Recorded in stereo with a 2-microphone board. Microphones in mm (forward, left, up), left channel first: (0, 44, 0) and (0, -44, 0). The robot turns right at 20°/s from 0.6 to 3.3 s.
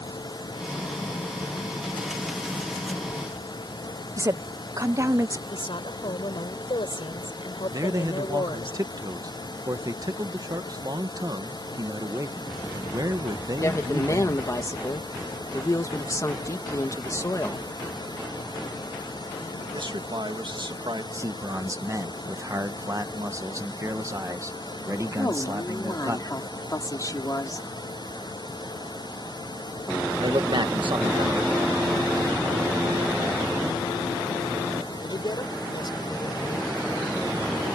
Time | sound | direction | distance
4.2 | a woman speaking | 35° right (ahead or behind) | ?
5.5 | a woman speaking | 85° left | ?
7.7 | a man speaking | 45° right (ahead or behind) | ?
13.6 | a woman speaking | 35° left (ahead or behind) | ?
19.7 | a man speaking | 70° right (ahead or behind) | ?
21.1 | a man speaking | 35° right (ahead or behind) | ?
25.2 | a woman speaking | 45° left (ahead or behind) | ?
30.2 | a man speaking | 70° right (ahead or behind) | ?
35.0 | a man speaking | 55° left (ahead or behind) | ?